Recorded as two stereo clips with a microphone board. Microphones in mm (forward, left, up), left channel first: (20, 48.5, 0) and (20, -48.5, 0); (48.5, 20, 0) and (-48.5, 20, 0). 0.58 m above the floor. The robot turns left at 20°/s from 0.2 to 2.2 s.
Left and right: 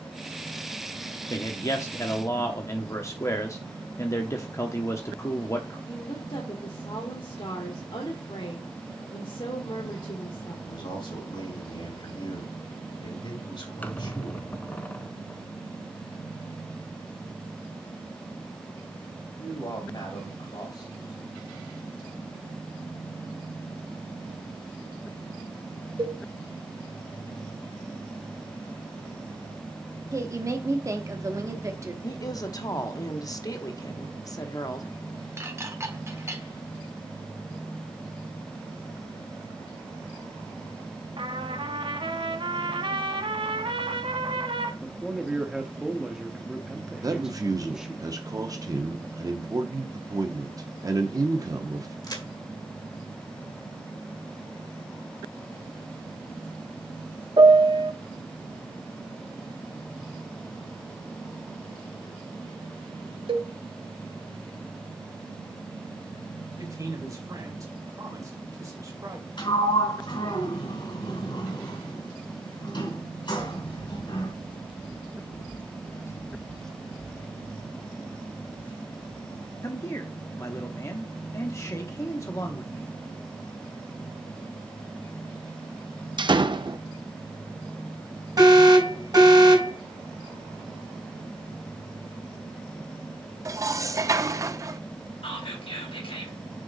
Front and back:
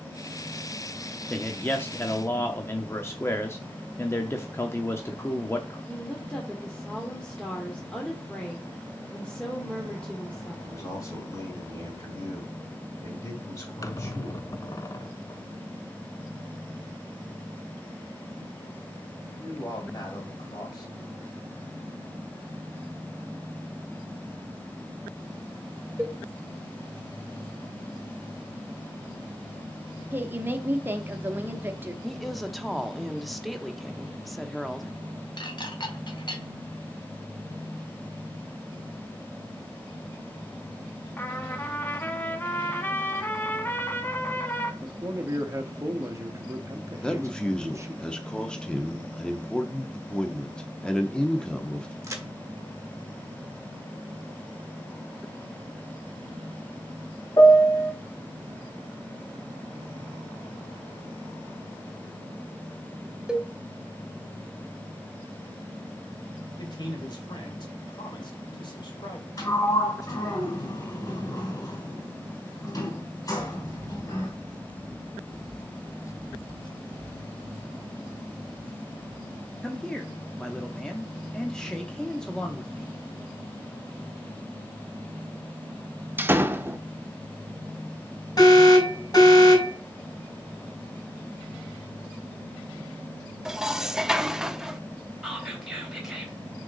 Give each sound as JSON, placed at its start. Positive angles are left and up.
{"t": 1.3, "sound": "a man speaking", "azimuth_deg": 70, "distance_m": 0.8}
{"t": 5.9, "sound": "a woman speaking", "azimuth_deg": 75, "distance_m": 1.6}
{"t": 10.7, "sound": "a man speaking", "azimuth_deg": 55, "distance_m": 4.0}
{"t": 13.8, "sound": "a squeak", "azimuth_deg": 25, "distance_m": 0.6}
{"t": 19.4, "sound": "a man speaking", "azimuth_deg": 50, "distance_m": 3.5}
{"t": 26.0, "sound": "a cowbell", "azimuth_deg": -110, "distance_m": 2.0}
{"t": 30.1, "sound": "a woman speaking", "azimuth_deg": -125, "distance_m": 1.1}
{"t": 32.0, "sound": "a woman speaking", "azimuth_deg": 90, "distance_m": 0.9}
{"t": 35.4, "sound": "dishes clattering", "azimuth_deg": -30, "distance_m": 1.1}
{"t": 41.2, "sound": "a trumpet", "azimuth_deg": -70, "distance_m": 1.0}
{"t": 44.8, "sound": "a man speaking", "azimuth_deg": -170, "distance_m": 0.9}
{"t": 47.0, "sound": "a man speaking", "azimuth_deg": -75, "distance_m": 0.8}
{"t": 52.0, "sound": "a crack", "azimuth_deg": 125, "distance_m": 1.5}
{"t": 57.4, "sound": "a piano", "azimuth_deg": -50, "distance_m": 0.8}
{"t": 63.3, "sound": "a cowbell", "azimuth_deg": -100, "distance_m": 0.7}
{"t": 66.6, "sound": "a man speaking", "azimuth_deg": -35, "distance_m": 3.0}
{"t": 69.4, "sound": "a sliding door", "azimuth_deg": 55, "distance_m": 4.0}
{"t": 73.3, "sound": "footsteps", "azimuth_deg": 125, "distance_m": 1.8}
{"t": 79.6, "sound": "a man speaking", "azimuth_deg": 75, "distance_m": 0.9}
{"t": 86.2, "sound": "a door slam", "azimuth_deg": -115, "distance_m": 0.6}
{"t": 88.4, "sound": "an alarm", "azimuth_deg": -45, "distance_m": 3.5}
{"t": 93.5, "sound": "dishes clattering", "azimuth_deg": -100, "distance_m": 0.5}
{"t": 95.2, "sound": "whispering", "azimuth_deg": 95, "distance_m": 3.5}